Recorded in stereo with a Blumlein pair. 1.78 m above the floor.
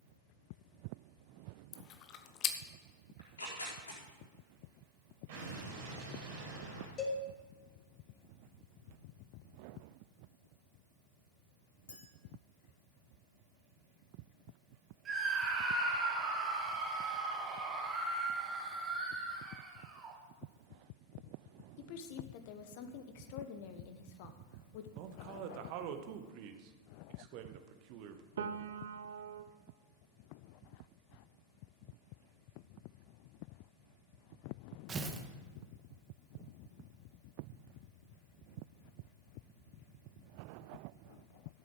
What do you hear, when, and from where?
1.7 s chewing: 35° left, 0.9 m
3.2 s tearing paper: 70° left, 4 m
5.3 s an explosion: 55° right, 4.5 m
7.0 s a cowbell: 25° left, 4.5 m
11.9 s a clink: 60° left, 3.5 m
15.1 s a scream: 25° right, 1.5 m
21.8 s a woman speaking: 45° left, 1.3 m
25.0 s a man speaking: 45° right, 1.1 m
28.4 s a piano: 65° right, 0.9 m
34.9 s tearing paper: 25° right, 1.7 m